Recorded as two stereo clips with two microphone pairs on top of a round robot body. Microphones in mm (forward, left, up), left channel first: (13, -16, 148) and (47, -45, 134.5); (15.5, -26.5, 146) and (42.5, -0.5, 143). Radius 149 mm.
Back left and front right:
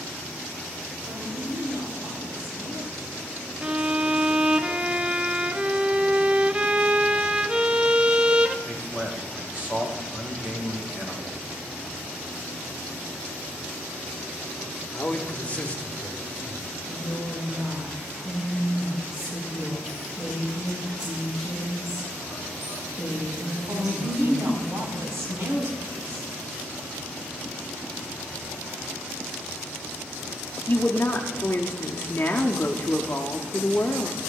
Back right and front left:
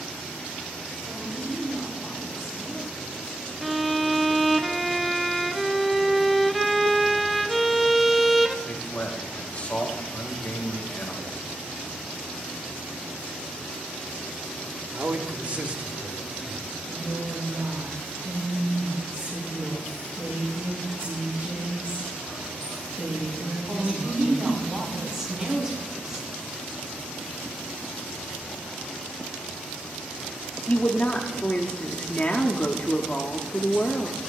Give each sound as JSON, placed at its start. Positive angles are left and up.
{"t": 1.1, "sound": "a woman speaking", "azimuth_deg": -35, "distance_m": 6.5}
{"t": 3.6, "sound": "a violin", "azimuth_deg": -40, "distance_m": 0.8}
{"t": 8.7, "sound": "a man speaking", "azimuth_deg": -85, "distance_m": 3.0}
{"t": 14.9, "sound": "a man speaking", "azimuth_deg": 70, "distance_m": 1.5}
{"t": 16.9, "sound": "a woman speaking", "azimuth_deg": 25, "distance_m": 5.5}
{"t": 23.7, "sound": "a woman speaking", "azimuth_deg": -25, "distance_m": 3.5}
{"t": 30.7, "sound": "a woman speaking", "azimuth_deg": -165, "distance_m": 1.1}